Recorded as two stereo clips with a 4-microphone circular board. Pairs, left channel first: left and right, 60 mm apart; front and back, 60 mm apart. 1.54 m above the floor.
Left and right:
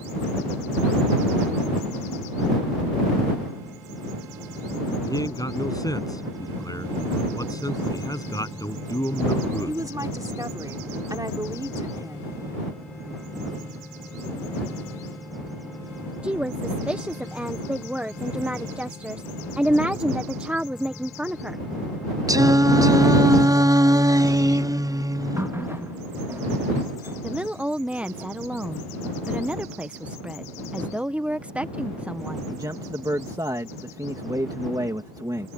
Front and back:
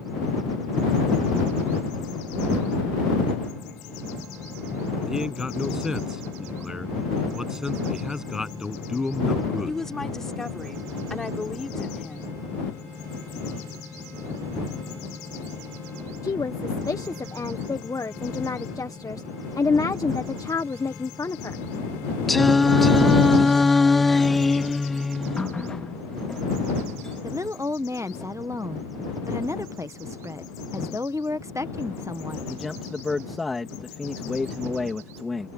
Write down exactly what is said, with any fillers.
He ain't got no sense, he declared. What sense he has got don't do him no good. He was my discovery, and I believed in him. He was suspicious of Anne's big words and dramatic gestures, and imagined that the child was making fun of her. Time. The little old man sat alone, but another place was spread, as though he were expecting someone. He jumped to the bird's side, but the phoenix waved him away with its wing.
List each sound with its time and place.
5.0 s a man speaking: 100° left
9.7 s a woman speaking: 85° right
16.2 s a woman speaking: 20° right
22.3 s singing: 90° right
25.4 s a running tap: 75° right
27.2 s a woman speaking: 155° right
32.5 s a man speaking: 90° right